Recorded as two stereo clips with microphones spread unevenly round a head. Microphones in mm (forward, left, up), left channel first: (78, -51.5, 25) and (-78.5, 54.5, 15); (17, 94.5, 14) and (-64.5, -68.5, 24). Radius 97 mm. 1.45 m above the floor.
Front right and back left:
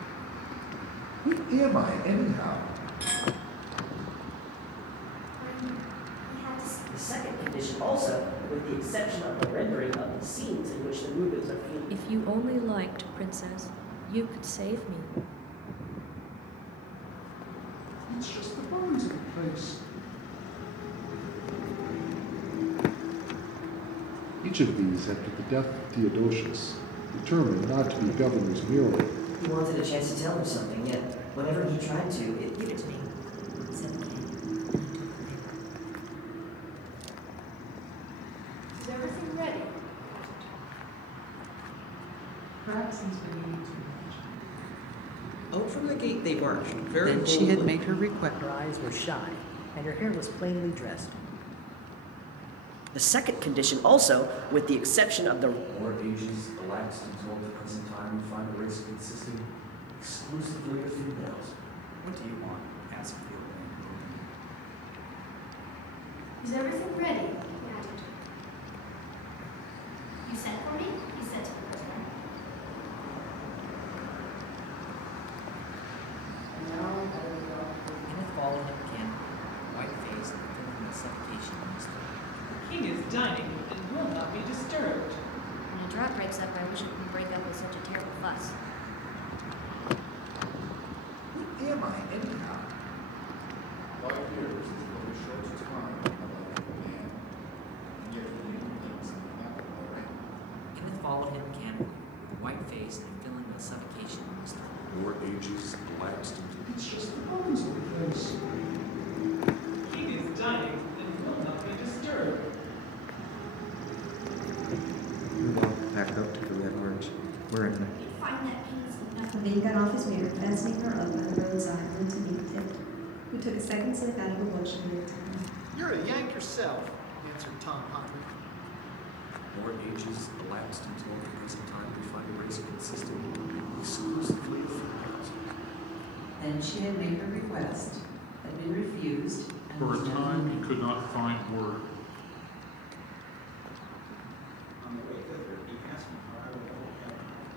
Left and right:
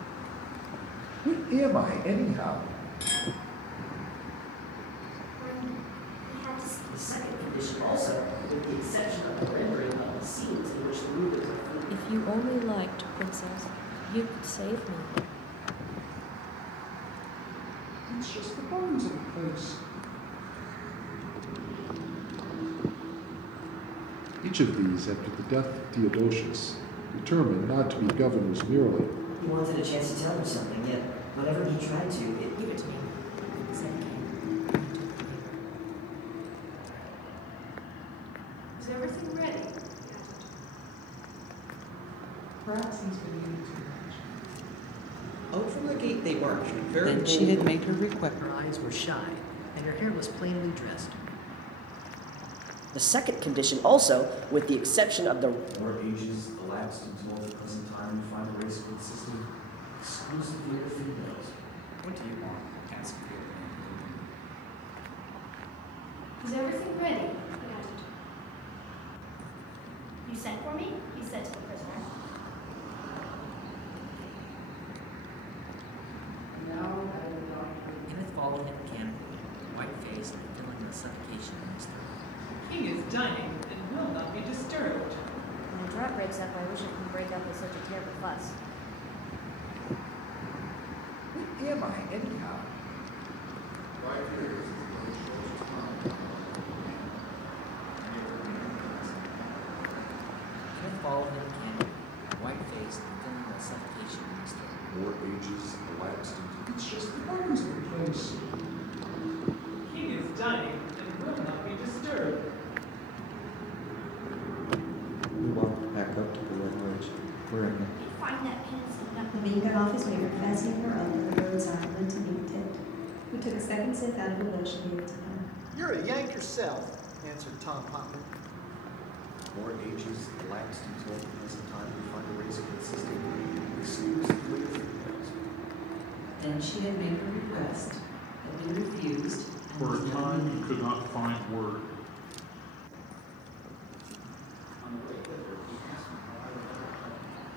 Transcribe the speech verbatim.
Who am I, anyhow? We have to see the second condition also, with the exception of the rendering of the scenes in which the Rubens are filmed. If you only liked, Princess, you could save me. It's just the bones of the place. Each of these, after the death of Theodosius, determined not to be governors merely. He wanted a chance to tell her something, yet whenever he tried to, it... Give it to me, said the king. Is everything ready? Perhaps he's been eating too much. Out from the gate they marched. Very then she had made her request. Her eyes were shy, and her hair was plainly dressed. The second condition also, with the exception of the... More ages elapsed until the present time to find a race consisting exclusively of females. What do you want? Asked the old man. Is everything ready? He added. You sent for me? He said to the prisoner. And now I will go. Kenneth followed him again, white-faced and feeling the suffocation in his throat. The king is dining and will not be disturbed. When a drug breaks up, I wish it wouldn't break up with such a terrible fuss. Who am I, anyhow? Five years is a very short time for a man, and yet the man is Kenneth followed him again, white-faced and feeling the suffocation in his throat. More ages elapsed into... It's just the bones of the place. The king is dining and will not be disturbed. Wearing them. We find that pencil. Levine got off his mirror, fastening her up with a rose island to be tipped. We took a second sip out of the lotion at a time. You're a Yank yourself, answered Tom Hopper. More ages elapsed until the present time we find a race consisting exclusively of females. Then she had made her request, had been refused. For a time he could not find word.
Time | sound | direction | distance
1.2 | a man speaking | 165° left | 0.8 m
3.0 | a clink | 65° left | 3 m
5.4 | a woman speaking | 160° left | 1.8 m
6.9 | a man speaking | 60° left | 1.8 m
11.9 | a woman speaking | 120° left | 0.5 m
18.1 | a man speaking | 40° right | 0.9 m
24.4 | a man speaking | 160° right | 0.5 m
29.4 | a man speaking | 40° left | 2 m
32.5 | a woman speaking | 175° left | 1.9 m
38.8 | a woman speaking | 85° left | 2.5 m
42.7 | a woman speaking | 130° left | 1.5 m
45.5 | a woman speaking | 65° right | 0.9 m
47.0 | a woman speaking | 120° left | 0.6 m
48.4 | a man speaking | 45° left | 0.7 m
53.0 | a man speaking | 175° left | 0.5 m
55.7 | a man speaking | 70° left | 2 m
62.0 | a man speaking | 115° left | 1.5 m
66.4 | a woman speaking | straight ahead | 2 m
70.3 | a woman speaking | 30° right | 2.5 m
76.5 | a man speaking | 45° left | 3 m
78.1 | a man speaking | 85° right | 0.9 m
82.5 | a woman speaking | 20° left | 2 m
85.7 | a woman speaking | 15° right | 0.9 m
91.3 | a man speaking | 145° left | 1.6 m
94.0 | a man speaking | 30° left | 3.5 m
100.8 | a man speaking | 130° left | 1.2 m
104.9 | a man speaking | 45° right | 0.9 m
106.7 | a man speaking | 145° left | 4 m
109.7 | a woman speaking | 10° right | 3.5 m
115.4 | a man speaking | straight ahead | 0.6 m
118.0 | a woman speaking | 160° left | 3.5 m
119.3 | a woman speaking | 120° left | 2 m
125.7 | a man speaking | 170° left | 1.1 m
129.5 | a man speaking | 20° right | 1.1 m
136.4 | a woman speaking | 45° left | 4.5 m
139.8 | a man speaking | 15° right | 0.8 m
144.8 | a man speaking | 135° left | 4 m